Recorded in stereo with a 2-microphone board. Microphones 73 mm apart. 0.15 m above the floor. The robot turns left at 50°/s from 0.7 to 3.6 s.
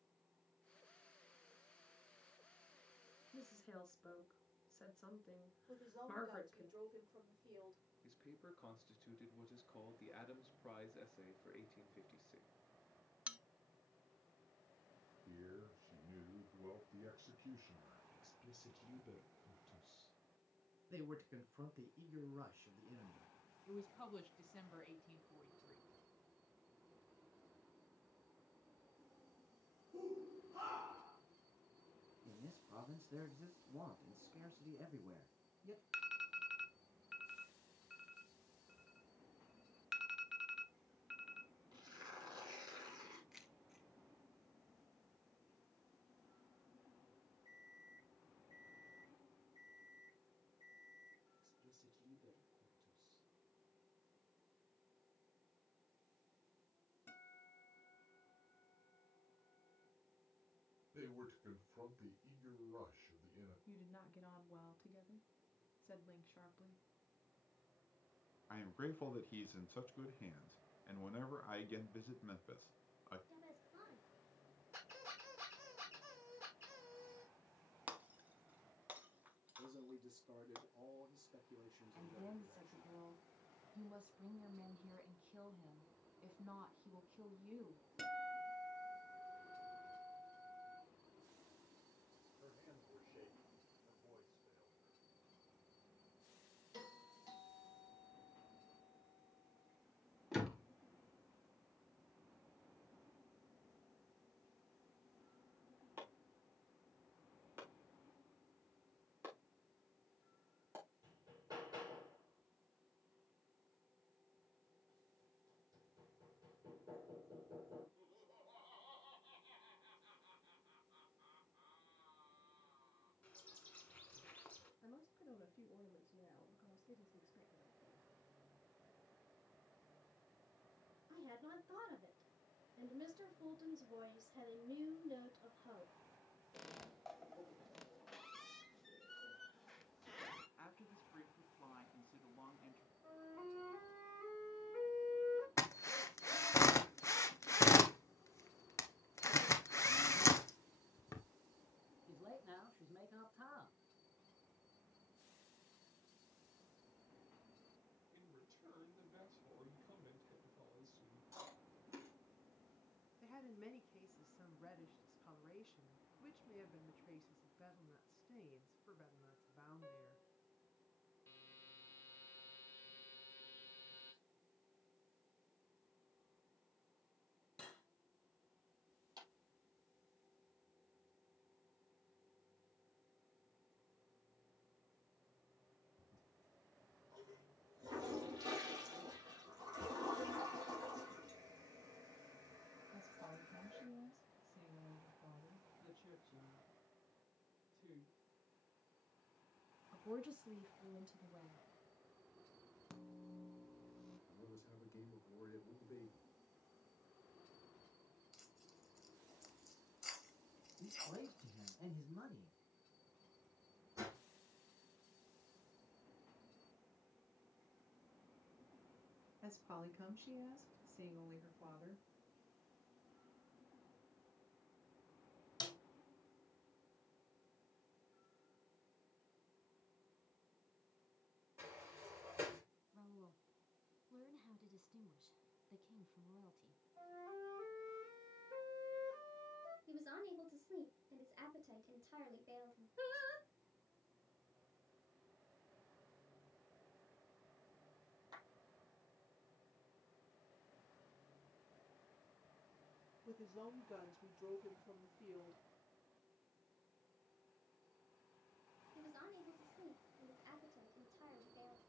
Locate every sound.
3.3 s a woman speaking: centre (ahead or behind), 2.5 m; by 6.7 s 10° left (ahead or behind), 2.5 m
5.7 s a woman speaking: 80° right, 6.5 m
8.0 s a man speaking: 10° left (ahead or behind), 2 m
13.3 s a bell: 15° right (ahead or behind), 0.5 m
15.3 s a man speaking: 50° right (ahead or behind), 3 m
18.1 s a woman speaking: 10° right (ahead or behind), 2 m
20.9 s a man speaking: 40° right (ahead or behind), 1.5 m
23.7 s a woman speaking: 10° left (ahead or behind), 1.1 m
29.9 s a shout: 55° right (ahead or behind), 5 m
32.2 s a man speaking: 35° right (ahead or behind), 1.2 m
35.9 s an alarm: 5° right (ahead or behind), 0.9 m
41.7 s tearing paper: 70° right (ahead or behind), 5 m
43.3 s keys jangling: 5° right (ahead or behind), 1.0 m
47.5 s an alarm clock: 85° right, 5.5 m
51.3 s a woman speaking: 70° right (ahead or behind), 4.5 m
57.1 s a guitar: 25° left (ahead or behind), 1.3 m
60.9 s a man speaking: 40° right (ahead or behind), 3.5 m
63.7 s a woman speaking: 20° left (ahead or behind), 2 m
68.5 s a man speaking: 25° left (ahead or behind), 1.1 m
73.3 s a woman speaking: 50° right (ahead or behind), 3 m
74.7 s a squeak: 35° right (ahead or behind), 2.5 m
77.9 s breaking glass: 20° right (ahead or behind), 0.9 m
79.6 s a man speaking: 70° right (ahead or behind), 5.5 m
82.0 s a woman speaking: 20° right (ahead or behind), 1.8 m
88.0 s a guitar: centre (ahead or behind), 1.5 m
92.4 s a man speaking: 75° right (ahead or behind), 6 m
96.7 s a doorbell: 65° right (ahead or behind), 4.5 m
100.3 s a door slam: 5° right (ahead or behind), 2 m
106.0 s chopping: 35° right (ahead or behind), 3.5 m
111.0 s hammering: 60° right (ahead or behind), 4.5 m
118.0 s laughter: 80° right, 6 m
123.2 s a bird: 20° left (ahead or behind), 1.4 m
124.8 s a woman speaking: 30° left (ahead or behind), 2 m
131.1 s a woman speaking: 65° right (ahead or behind), 3 m
136.5 s a squeak: 5° left (ahead or behind), 0.6 m
140.6 s a woman speaking: 20° left (ahead or behind), 1.4 m
143.0 s a flute: 5° right (ahead or behind), 3 m
145.6 s a drill: 40° left (ahead or behind), 1.1 m
152.1 s a man speaking: 25° right (ahead or behind), 1.5 m
158.1 s a man speaking: 55° right (ahead or behind), 4 m
161.3 s chewing: 45° right (ahead or behind), 4 m
163.2 s a woman speaking: 5° left (ahead or behind), 1.0 m
169.8 s a piano: 30° right (ahead or behind), 1.5 m
171.3 s a buzzer: 35° left (ahead or behind), 0.9 m
177.6 s cutlery clinking: 10° left (ahead or behind), 3 m
179.2 s a clap: 65° right (ahead or behind), 5 m
186.0 s a toilet flushing: 65° right (ahead or behind), 3 m
192.9 s a woman speaking: 45° right (ahead or behind), 2.5 m
195.8 s a woman speaking: 70° right (ahead or behind), 5 m
199.9 s a woman speaking: 15° right (ahead or behind), 1.6 m
202.9 s a microwave: 5° left (ahead or behind), 1.0 m
204.3 s a man speaking: 40° left (ahead or behind), 2.5 m
208.3 s tearing paper: 10° right (ahead or behind), 1.8 m
210.8 s a man speaking: 60° right (ahead or behind), 5 m
214.0 s a whoosh: 45° right (ahead or behind), 3 m
219.4 s a woman speaking: 35° right (ahead or behind), 3 m
225.6 s a snare drum: 80° left, 2.5 m
231.6 s a sliding door: 40° right (ahead or behind), 3.5 m
232.9 s a woman speaking: 10° right (ahead or behind), 1.2 m
237.0 s a flute: 75° right (ahead or behind), 6 m
239.9 s a woman speaking: 45° right (ahead or behind), 3.5 m
243.0 s singing: 35° right (ahead or behind), 2 m
248.3 s a clap: 75° right (ahead or behind), 5 m
253.2 s a woman speaking: 10° right (ahead or behind), 3.5 m
258.9 s a woman speaking: 55° right (ahead or behind), 3.5 m